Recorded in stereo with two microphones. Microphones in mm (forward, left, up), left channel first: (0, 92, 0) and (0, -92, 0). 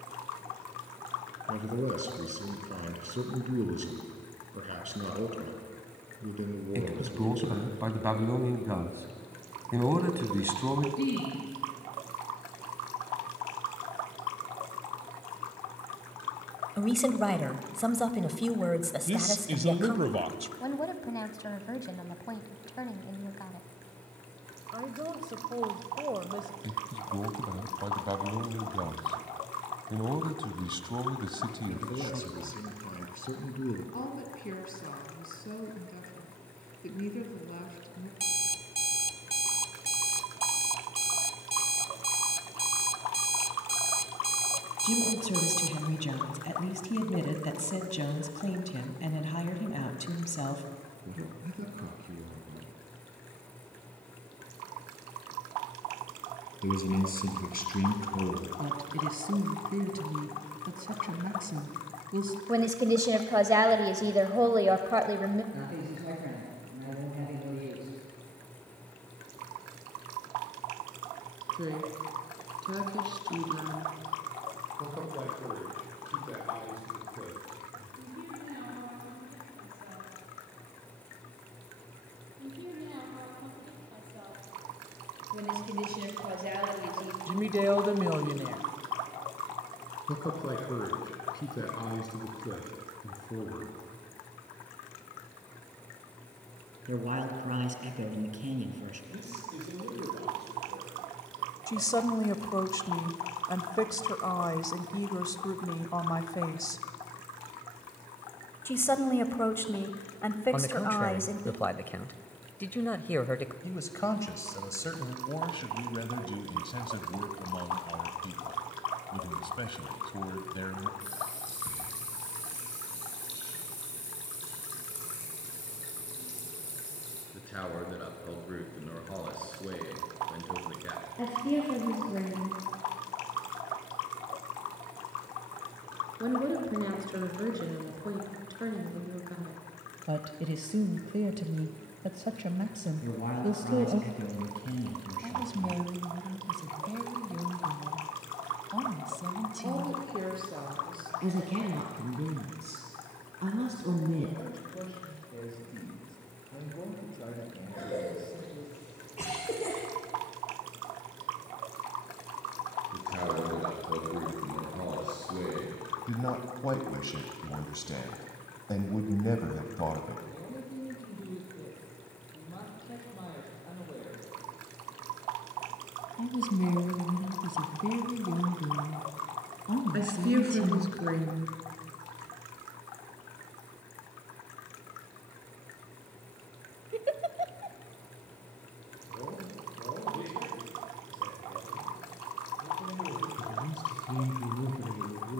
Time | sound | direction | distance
1.5 | a man speaking | 40° right (ahead or behind) | 3.5 m
6.8 | a man speaking | 15° right (ahead or behind) | 2.5 m
11.0 | a woman speaking | 70° left (ahead or behind) | 5 m
16.8 | a woman speaking | centre (ahead or behind) | 1.5 m
19.1 | a man speaking | 35° right (ahead or behind) | 1.1 m
20.6 | a woman speaking | 20° left (ahead or behind) | 1.4 m
24.7 | a woman speaking | 25° right (ahead or behind) | 1.0 m
26.6 | a man speaking | 25° right (ahead or behind) | 1.5 m
31.7 | a man speaking | 45° left (ahead or behind) | 2.5 m
33.9 | a woman speaking | 50° left (ahead or behind) | 3 m
38.2 | an alarm clock | 30° right (ahead or behind) | 0.9 m
44.8 | a woman speaking | 40° left (ahead or behind) | 2.5 m
51.0 | a man speaking | 55° right (ahead or behind) | 2.5 m
56.6 | a man speaking | 55° left (ahead or behind) | 2.5 m
58.6 | a woman speaking | 50° right (ahead or behind) | 2.5 m
62.5 | a woman speaking | 20° right (ahead or behind) | 1.1 m
65.5 | a man speaking | 60° right (ahead or behind) | 5 m
71.5 | a woman speaking | 25° right (ahead or behind) | 3.5 m
74.8 | a man speaking | 10° right (ahead or behind) | 9.5 m
78.0 | a woman speaking | 55° right (ahead or behind) | 8 m
82.4 | a woman speaking | 25° right (ahead or behind) | 7 m
85.3 | a woman speaking | 55° right (ahead or behind) | 5.5 m
87.3 | a woman speaking | 10° right (ahead or behind) | 1.5 m
90.1 | a man speaking | 20° left (ahead or behind) | 3 m
96.9 | a man speaking | 45° right (ahead or behind) | 3 m
99.1 | a man speaking | 65° right (ahead or behind) | 10 m
101.7 | a woman speaking | 20° left (ahead or behind) | 1.1 m
108.7 | a woman speaking | 15° left (ahead or behind) | 1.5 m
110.5 | a man speaking | 10° left (ahead or behind) | 0.9 m
113.6 | a man speaking | 15° left (ahead or behind) | 1.6 m
115.3 | a man speaking | 25° left (ahead or behind) | 1.9 m
121.0 | a running tap | 85° left | 7.5 m
127.3 | a man speaking | 5° left (ahead or behind) | 4.5 m
131.2 | a woman speaking | 15° left (ahead or behind) | 5.5 m
136.2 | a woman speaking | 20° right (ahead or behind) | 4 m
140.1 | a woman speaking | 40° right (ahead or behind) | 1.1 m
143.0 | a man speaking | 55° left (ahead or behind) | 2.5 m
145.2 | a woman speaking | centre (ahead or behind) | 1.7 m
149.6 | a woman speaking | 25° right (ahead or behind) | 5 m
151.2 | a woman speaking | 40° right (ahead or behind) | 2.5 m
154.4 | a man speaking | 25° left (ahead or behind) | 6.5 m
157.7 | a cough | 35° left (ahead or behind) | 6.5 m
162.9 | a man speaking | 65° right (ahead or behind) | 4.5 m
166.1 | a man speaking | 20° left (ahead or behind) | 1.9 m
170.3 | a man speaking | 20° left (ahead or behind) | 9 m
176.2 | a woman speaking | 45° left (ahead or behind) | 2.0 m
179.9 | a woman speaking | 65° right (ahead or behind) | 3 m
186.9 | a giggle | 40° right (ahead or behind) | 0.7 m
189.1 | a man speaking | 45° left (ahead or behind) | 9.5 m
193.4 | a man speaking | 70° left (ahead or behind) | 3 m